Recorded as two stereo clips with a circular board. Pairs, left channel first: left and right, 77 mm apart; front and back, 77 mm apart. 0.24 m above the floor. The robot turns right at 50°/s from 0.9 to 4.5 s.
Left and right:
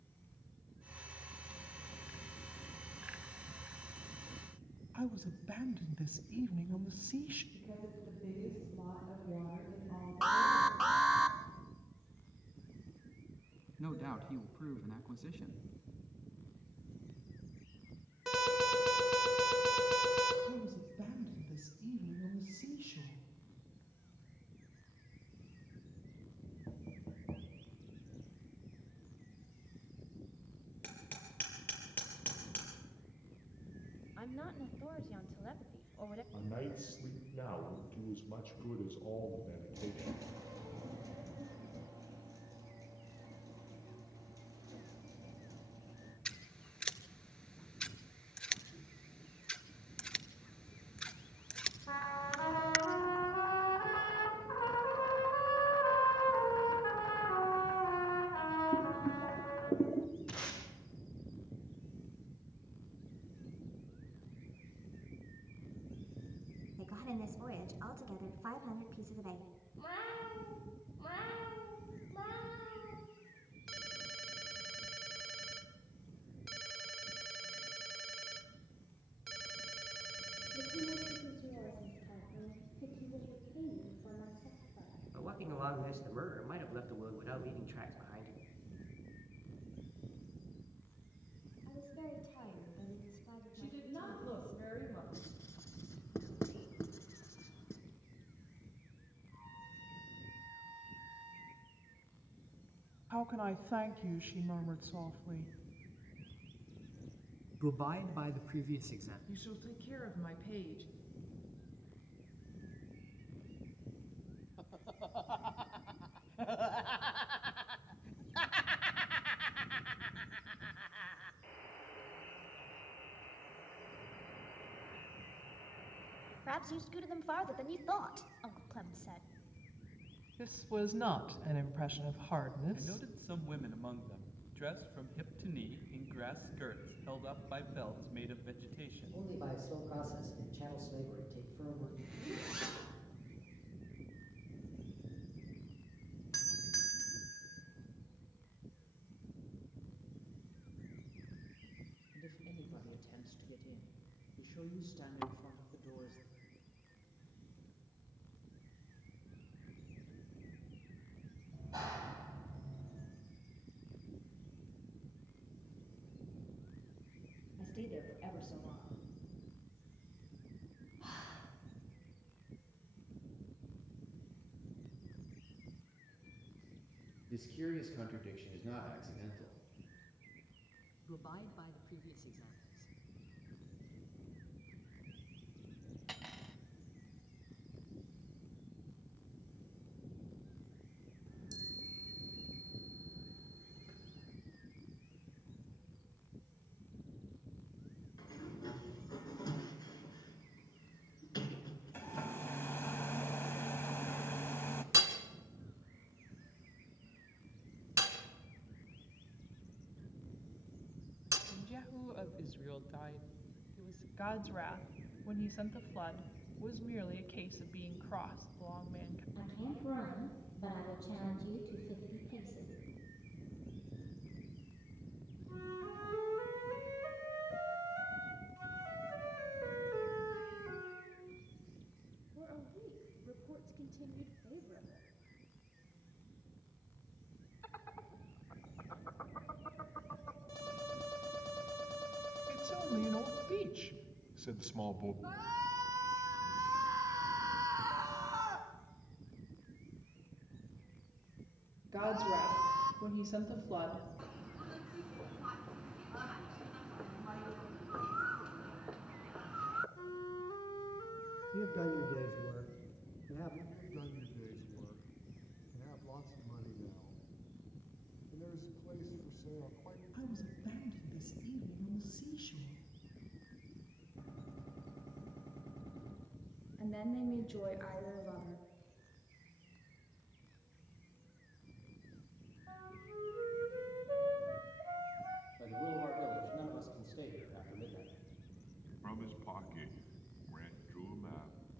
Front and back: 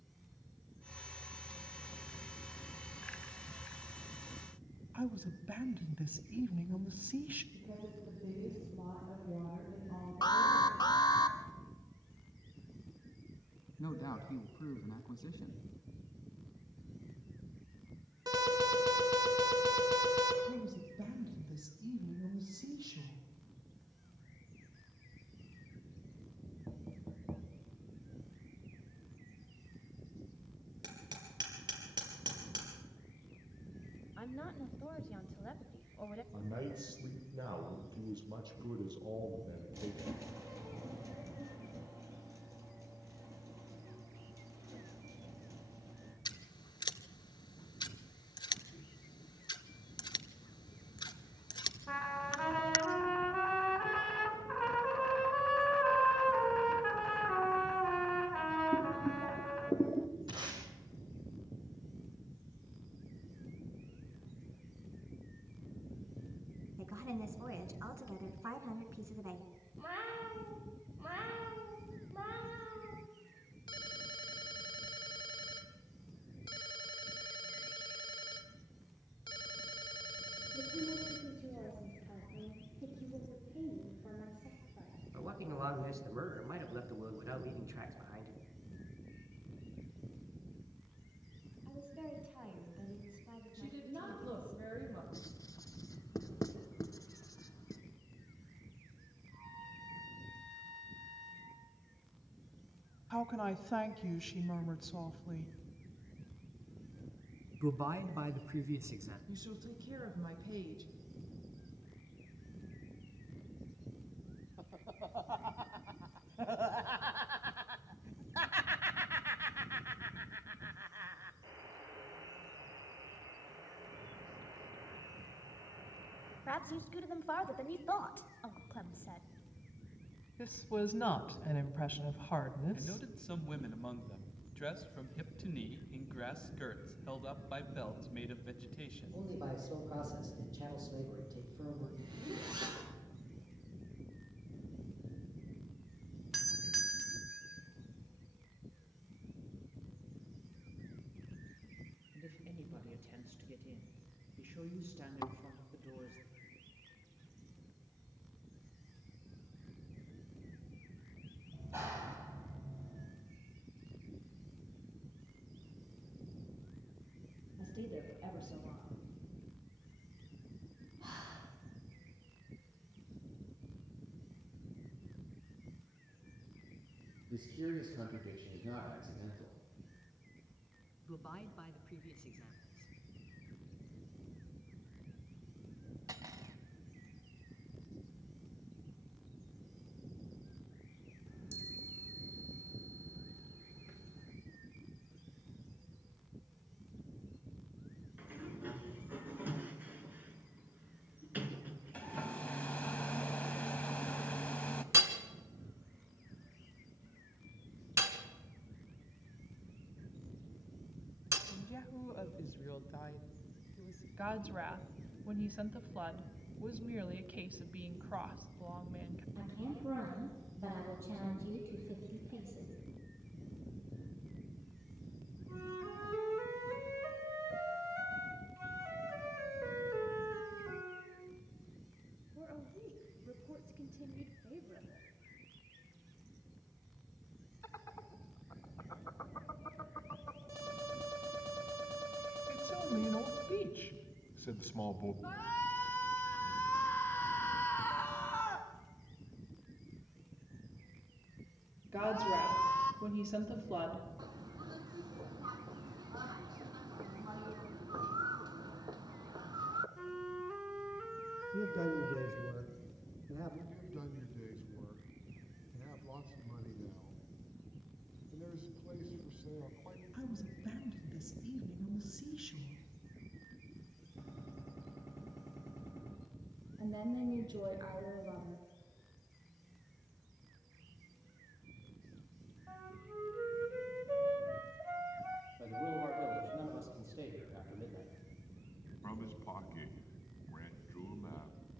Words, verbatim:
I was abandoned this evening on the seashore. Because it's the biggest spot of water in all the world. No doubt he will prove an acquisition. I was abandoned this evening on the seashore. I'm not an authority on telepathy, or whatever. A night's sleep now would do as much good as all the medication. They got in this voyage altogether five hundred pieces of egg. Meow, meow, meow. But walking along this, the murderer might have left the wound without leaving tracks behind him. I was very tired, but in spite of my... She did not look very well. How can I thank you, she murmured softly. To abide by the previous exam. You shall take care of my page. Perhaps you scooted them farther than you thought, Uncle Clem said. This was not an impression of hardness. I noted some women among them, dressed from hip to knee in grass skirts held up by belts made of vegetation. Only by a slow process did chattel slavery take firm root. And if anybody attempts to get in, be sure you stand in front of the doors. I stayed there for ever so long. This curious contradiction is not accidental. To abide by the previous examples. Jehu of Israel died. It was God's wrath when he sent the flood. Was merely a case of being cross along mankind. I can't run, but I will challenge you to fifty paces. For a week, reports continued favorable. It's only an old beach, said the small boy. God's wrath when he sent the flood. You have done your day's work. You have, You've done your day's work. You have lots of money now. And there's a place for sale quite... I was abandoned this evening on the seashore. And then they made joy idle of other. By the rule of our village, none of us can stay here after midnight. From his pocket, Grant drew a map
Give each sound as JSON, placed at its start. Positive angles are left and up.
{"t": 4.9, "sound": "a man speaking", "azimuth_deg": -135, "distance_m": 1.3}
{"t": 7.5, "sound": "a woman speaking", "azimuth_deg": -160, "distance_m": 6.0}
{"t": 10.2, "sound": "an alarm", "azimuth_deg": 0, "distance_m": 1.5}
{"t": 13.8, "sound": "a man speaking", "azimuth_deg": 0, "distance_m": 2.5}
{"t": 18.3, "sound": "an alarm", "azimuth_deg": -170, "distance_m": 3.0}
{"t": 20.4, "sound": "a man speaking", "azimuth_deg": -150, "distance_m": 7.0}
{"t": 26.4, "sound": "knocking", "azimuth_deg": 110, "distance_m": 1.4}
{"t": 30.8, "sound": "hammering", "azimuth_deg": 155, "distance_m": 5.0}
{"t": 34.2, "sound": "a woman speaking", "azimuth_deg": 40, "distance_m": 0.9}
{"t": 36.3, "sound": "a man speaking", "azimuth_deg": 155, "distance_m": 5.5}
{"t": 39.7, "sound": "a squeak", "azimuth_deg": -135, "distance_m": 4.0}
{"t": 46.2, "sound": "scissors", "azimuth_deg": 10, "distance_m": 0.9}
{"t": 51.9, "sound": "a trumpet", "azimuth_deg": 85, "distance_m": 3.5}
{"t": 58.7, "sound": "boiling", "azimuth_deg": 65, "distance_m": 1.0}
{"t": 60.3, "sound": "tape being pulled", "azimuth_deg": 170, "distance_m": 4.5}
{"t": 66.8, "sound": "a woman speaking", "azimuth_deg": -135, "distance_m": 2.5}
{"t": 69.8, "sound": "a cat meowing", "azimuth_deg": 115, "distance_m": 5.5}
{"t": 73.7, "sound": "a ringtone", "azimuth_deg": 0, "distance_m": 1.9}
{"t": 80.5, "sound": "a woman speaking", "azimuth_deg": 110, "distance_m": 4.0}
{"t": 85.1, "sound": "a man speaking", "azimuth_deg": -145, "distance_m": 3.0}
{"t": 91.7, "sound": "a woman speaking", "azimuth_deg": 110, "distance_m": 5.0}
{"t": 93.5, "sound": "a woman speaking", "azimuth_deg": 145, "distance_m": 8.5}
{"t": 95.1, "sound": "writing", "azimuth_deg": 40, "distance_m": 1.7}
{"t": 99.3, "sound": "a trumpet", "azimuth_deg": 145, "distance_m": 5.5}
{"t": 103.1, "sound": "a woman speaking", "azimuth_deg": -85, "distance_m": 1.0}
{"t": 107.6, "sound": "a man speaking", "azimuth_deg": -140, "distance_m": 1.8}
{"t": 109.3, "sound": "a woman speaking", "azimuth_deg": 160, "distance_m": 3.0}
{"t": 114.6, "sound": "laughter", "azimuth_deg": 160, "distance_m": 1.1}
{"t": 121.4, "sound": "a buzzer", "azimuth_deg": 160, "distance_m": 6.0}
{"t": 126.5, "sound": "a woman speaking", "azimuth_deg": 25, "distance_m": 1.4}
{"t": 130.4, "sound": "a woman speaking", "azimuth_deg": -45, "distance_m": 1.1}
{"t": 132.7, "sound": "a man speaking", "azimuth_deg": -65, "distance_m": 1.6}
{"t": 139.1, "sound": "a man speaking", "azimuth_deg": -145, "distance_m": 7.5}
{"t": 142.0, "sound": "a zipper", "azimuth_deg": -170, "distance_m": 4.0}
{"t": 146.3, "sound": "a doorbell", "azimuth_deg": 95, "distance_m": 3.0}
{"t": 152.1, "sound": "a woman speaking", "azimuth_deg": 120, "distance_m": 4.0}
{"t": 155.2, "sound": "a thud", "azimuth_deg": 15, "distance_m": 0.7}
{"t": 161.5, "sound": "a clap", "azimuth_deg": -130, "distance_m": 7.0}
{"t": 167.6, "sound": "a woman speaking", "azimuth_deg": 165, "distance_m": 6.0}
{"t": 171.0, "sound": "breathing", "azimuth_deg": -170, "distance_m": 10.0}
{"t": 177.3, "sound": "a man speaking", "azimuth_deg": 180, "distance_m": 4.0}
{"t": 181.1, "sound": "a man speaking", "azimuth_deg": 75, "distance_m": 1.9}
{"t": 186.1, "sound": "cutlery clinking", "azimuth_deg": 180, "distance_m": 1.1}
{"t": 191.3, "sound": "a chime", "azimuth_deg": -125, "distance_m": 4.0}
{"t": 198.2, "sound": "a sliding door", "azimuth_deg": 115, "distance_m": 2.5}
{"t": 201.9, "sound": "a hair dryer", "azimuth_deg": 55, "distance_m": 1.4}
{"t": 204.9, "sound": "hammering", "azimuth_deg": -135, "distance_m": 2.5}
{"t": 211.5, "sound": "a woman speaking", "azimuth_deg": 15, "distance_m": 1.2}
{"t": 214.2, "sound": "a woman speaking", "azimuth_deg": 130, "distance_m": 1.2}
{"t": 219.3, "sound": "a woman speaking", "azimuth_deg": 125, "distance_m": 6.5}
{"t": 225.5, "sound": "a flute", "azimuth_deg": -135, "distance_m": 3.5}
{"t": 232.3, "sound": "a woman speaking", "azimuth_deg": -125, "distance_m": 3.5}
{"t": 237.6, "sound": "laughter", "azimuth_deg": 40, "distance_m": 2.0}
{"t": 240.5, "sound": "an alarm", "azimuth_deg": 130, "distance_m": 6.5}
{"t": 242.5, "sound": "a man speaking", "azimuth_deg": -25, "distance_m": 1.4}
{"t": 245.2, "sound": "a shout", "azimuth_deg": -65, "distance_m": 1.7}
{"t": 251.9, "sound": "a woman speaking", "azimuth_deg": -130, "distance_m": 4.5}
{"t": 254.2, "sound": "a bird", "azimuth_deg": -165, "distance_m": 0.8}
{"t": 260.0, "sound": "a flute", "azimuth_deg": 100, "distance_m": 0.7}
{"t": 261.5, "sound": "a man speaking", "azimuth_deg": 145, "distance_m": 2.5}
{"t": 263.7, "sound": "a man speaking", "azimuth_deg": 110, "distance_m": 2.5}
{"t": 270.1, "sound": "a man speaking", "azimuth_deg": 100, "distance_m": 4.0}
{"t": 274.2, "sound": "a gunshot", "azimuth_deg": -130, "distance_m": 4.5}
{"t": 276.8, "sound": "a woman speaking", "azimuth_deg": 180, "distance_m": 2.5}
{"t": 282.7, "sound": "a flute", "azimuth_deg": -115, "distance_m": 3.5}
{"t": 285.6, "sound": "a man speaking", "azimuth_deg": 130, "distance_m": 7.0}
{"t": 289.0, "sound": "a man speaking", "azimuth_deg": 40, "distance_m": 2.0}